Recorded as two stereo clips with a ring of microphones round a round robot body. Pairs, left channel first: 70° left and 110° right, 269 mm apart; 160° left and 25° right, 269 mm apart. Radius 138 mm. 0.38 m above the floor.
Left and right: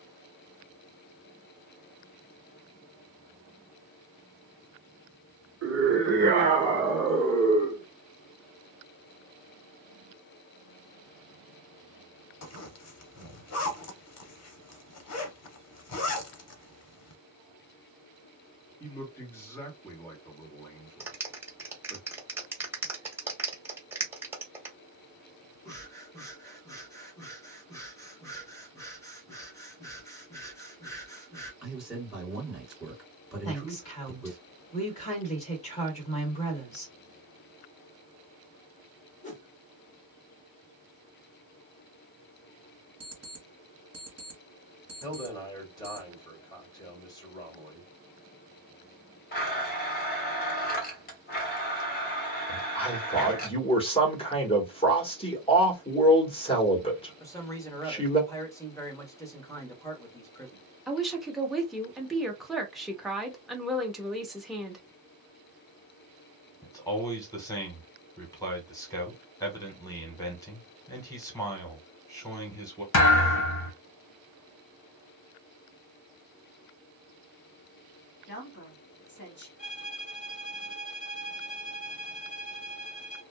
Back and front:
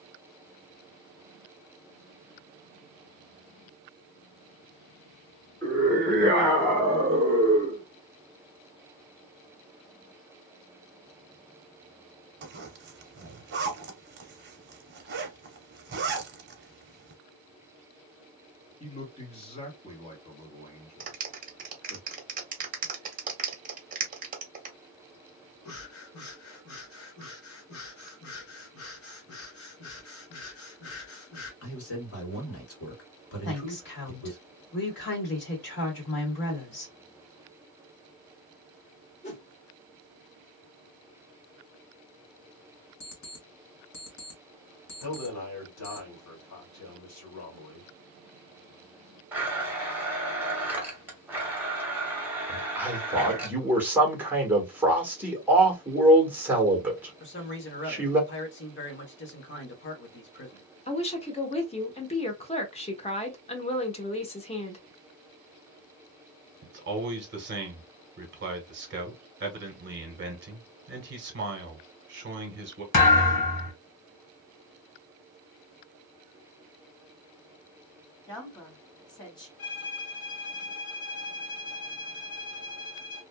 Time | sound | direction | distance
5.6 | a scream | 105° right | 1.1 m
12.4 | a zipper | 30° left | 0.8 m
18.8 | a man speaking | 135° left | 1.3 m
21.0 | a clap | 40° right | 0.9 m
25.6 | breathing | 145° left | 1.2 m
31.6 | a man speaking | 160° left | 2 m
33.5 | a woman speaking | 125° left | 1.9 m
39.2 | a whoosh | 110° left | 1.2 m
43.0 | an alarm clock | 165° left | 1.6 m
45.0 | a man speaking | 145° left | 1.8 m
49.3 | a blender | 55° left | 1.2 m
52.5 | a man speaking | 50° left | 1.2 m
57.2 | a man speaking | 140° left | 1.1 m
60.9 | a woman speaking | 160° left | 0.8 m
66.6 | a man speaking | 5° right | 1.2 m
72.9 | a thud | 110° left | 1.7 m
78.3 | a woman speaking | 90° left | 1.8 m
79.6 | a violin | 125° left | 1.2 m